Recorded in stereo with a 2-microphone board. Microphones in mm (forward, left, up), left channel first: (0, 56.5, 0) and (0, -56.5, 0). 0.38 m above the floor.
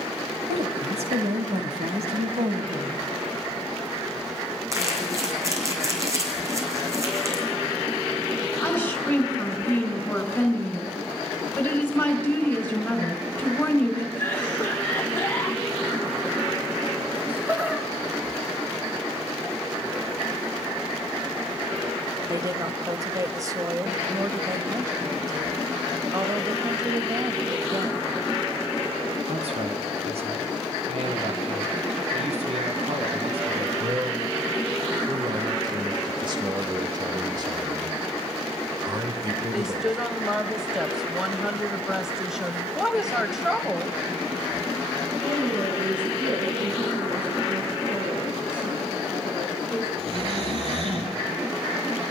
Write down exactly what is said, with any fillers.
Let's go one first and forward. I shrink from grieving or offending you, but it is my duty as your mother to warn you that they did not cultivate the soil, nor did they cultivate it, although the country of God did well. That's right, that's right. I am that kid. I used to be in that car. I used to be really, really the small little Italians. They stood on the marble steps, one hundred abreast, and shouted, "What is our trouble?"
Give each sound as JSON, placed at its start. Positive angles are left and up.
{"t": 0.5, "sound": "a woman speaking", "side_deg": -65, "distance_m": 3.5}
{"t": 4.7, "sound": "crumpling", "side_deg": -25, "distance_m": 4.0}
{"t": 8.6, "sound": "a woman speaking", "side_deg": 15, "distance_m": 5.0}
{"t": 14.1, "sound": "a cough", "side_deg": 20, "distance_m": 2.0}
{"t": 17.1, "sound": "laughter", "side_deg": -15, "distance_m": 6.5}
{"t": 22.3, "sound": "a woman speaking", "side_deg": -30, "distance_m": 1.3}
{"t": 29.3, "sound": "a man speaking", "side_deg": -65, "distance_m": 3.5}
{"t": 33.8, "sound": "a man speaking", "side_deg": -40, "distance_m": 1.2}
{"t": 39.5, "sound": "a woman speaking", "side_deg": -5, "distance_m": 2.0}
{"t": 45.2, "sound": "a woman speaking", "side_deg": -40, "distance_m": 5.5}
{"t": 50.0, "sound": "snoring", "side_deg": -55, "distance_m": 4.5}